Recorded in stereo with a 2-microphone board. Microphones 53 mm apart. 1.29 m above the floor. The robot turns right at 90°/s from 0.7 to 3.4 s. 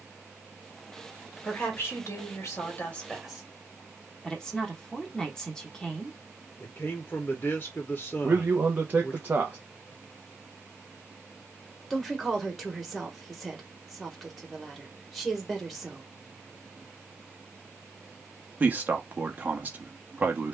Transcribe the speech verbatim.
Perhaps you do your sawdust best. But it's not a fortnight since you came. It came from the disk of the sun. Will you undertake the task? Don't recall her to herself, he said softly to the latter. She is better so. Please stop, Lord Coniston, cried Lucy.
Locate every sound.
1.4 s a woman speaking: 15° left, 1.6 m; by 3.4 s 170° right, 1.6 m
4.2 s a woman speaking: 15° left (ahead or behind), 1.2 m
6.6 s a man speaking: 35° left (ahead or behind), 0.7 m
8.2 s a man speaking: 35° right (ahead or behind), 0.7 m
11.9 s a woman speaking: centre (ahead or behind), 1.2 m
18.6 s a man speaking: 30° right (ahead or behind), 1.0 m